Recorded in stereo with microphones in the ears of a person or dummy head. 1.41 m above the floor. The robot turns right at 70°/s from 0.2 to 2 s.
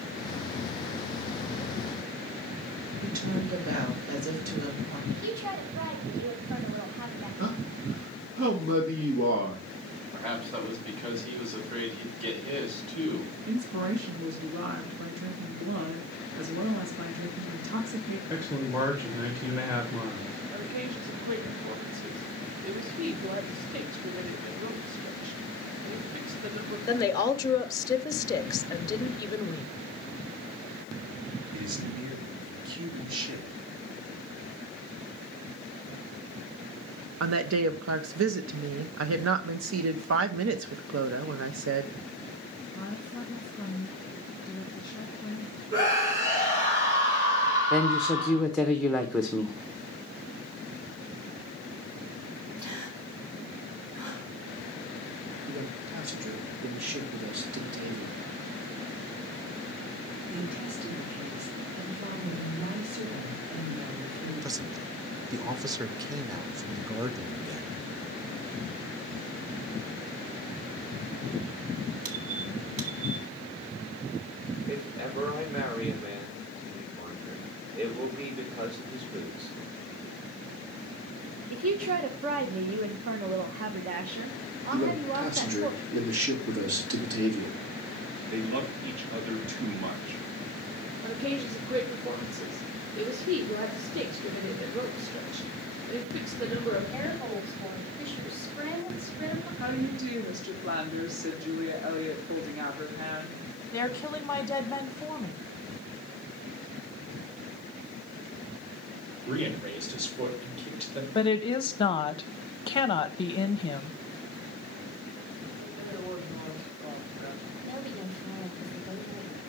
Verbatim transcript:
He turned about as if to impart. He tried to frighten you in front of little Huckleberry. Huh? How muddy you are. Perhaps that was because he was afraid he'd get his, too. Inspiration was derived by drinking blood, as well as by drinking intoxicating... Excellent march of nineteen and a half miles. On occasions of quick performances, it was he who had the stakes for getting the rope stretched, and he fixed the number... Then they all drew up stiff as sticks and didn't even weep. It is nearly a Cuban ship. On that day of Clark's visit to me, I had not been seated five minutes with Clodagh when I said, Then you shall do whatever you like with me. The passenger in the ship with us dictated. The interesting case involving a nicer and younger. Presently, the officer came out from the guard room again. If ever I marry a man, it will be because of his boots. If you try to frighten me, you infernal little haberdasher, I'll have you off that boat. In the ship with us to Batavia. They loved each other too much. On occasions of great performances, it was he who had the stakes driven in the rope stretched, and he fixed the number of air holes for him. Fisher scrambled, scrambled. How do you do, Mister Flanders? Said Julia Elliott, holding out her hand. They are killing my dead men for me. Brian raised his foot and kicked them. But it is not, cannot be in him.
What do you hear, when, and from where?
3.0 s a woman speaking: 65° right (ahead or behind), 4 m
5.1 s a woman speaking: 55° right (ahead or behind), 5 m
7.4 s a man speaking: 65° right (ahead or behind), 1.9 m
10.1 s a man speaking: 25° right (ahead or behind), 3 m
13.5 s a woman speaking: 85° right, 1.6 m
18.3 s a man speaking: 15° right (ahead or behind), 1.2 m
20.5 s a woman speaking: 40° right (ahead or behind), 1.2 m
26.9 s a woman speaking: 20° left (ahead or behind), 0.7 m
31.5 s a man speaking: 90° right, 2 m
37.2 s a woman speaking: 70° right (ahead or behind), 0.6 m
42.7 s a woman speaking: 5° left (ahead or behind), 1.5 m
45.7 s a scream: 60° right (ahead or behind), 5.5 m
47.7 s a man speaking: centre (ahead or behind), 0.6 m
52.6 s a gasp: 20° right (ahead or behind), 4.5 m
55.5 s a man speaking: 55° right (ahead or behind), 2 m
60.3 s a woman speaking: 50° right (ahead or behind), 5 m
64.4 s a man speaking: 20° right (ahead or behind), 0.7 m
72.0 s a squeak: 70° right (ahead or behind), 1.7 m
74.7 s a man speaking: 40° right (ahead or behind), 4.5 m
81.5 s a woman speaking: 40° right (ahead or behind), 0.7 m
84.7 s a man speaking: 65° right (ahead or behind), 3 m
88.3 s a man speaking: 60° right (ahead or behind), 2 m
91.0 s a woman speaking: 70° right (ahead or behind), 3 m
96.9 s a woman speaking: 25° right (ahead or behind), 3.5 m
99.6 s a woman speaking: 75° right (ahead or behind), 3 m
103.7 s a woman speaking: 15° left (ahead or behind), 0.9 m
109.2 s a man speaking: 30° right (ahead or behind), 2.5 m
111.2 s a woman speaking: 25° left (ahead or behind), 0.6 m
115.6 s a man speaking: 25° right (ahead or behind), 4.5 m
117.6 s a woman speaking: 35° right (ahead or behind), 3 m